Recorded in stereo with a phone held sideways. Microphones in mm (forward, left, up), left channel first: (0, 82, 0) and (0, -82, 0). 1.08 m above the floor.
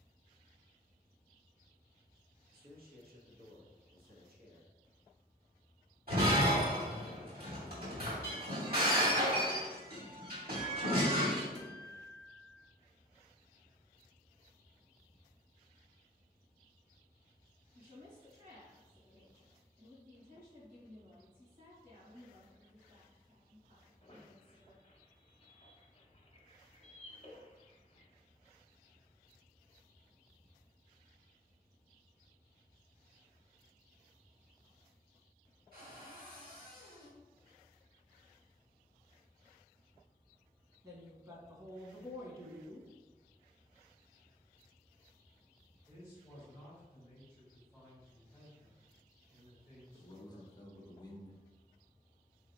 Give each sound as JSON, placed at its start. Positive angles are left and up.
{"t": 2.5, "sound": "a man speaking", "side_deg": -65, "distance_m": 1.2}
{"t": 6.1, "sound": "breaking glass", "side_deg": -70, "distance_m": 1.7}
{"t": 11.6, "sound": "a guitar", "side_deg": -25, "distance_m": 1.2}
{"t": 17.8, "sound": "a woman speaking", "side_deg": -55, "distance_m": 1.5}
{"t": 24.0, "sound": "a squeak", "side_deg": 35, "distance_m": 0.9}
{"t": 35.7, "sound": "a cupboard door", "side_deg": -65, "distance_m": 1.5}
{"t": 40.8, "sound": "a woman speaking", "side_deg": -20, "distance_m": 0.9}
{"t": 45.9, "sound": "a man speaking", "side_deg": -15, "distance_m": 1.8}
{"t": 49.9, "sound": "a man speaking", "side_deg": 25, "distance_m": 0.7}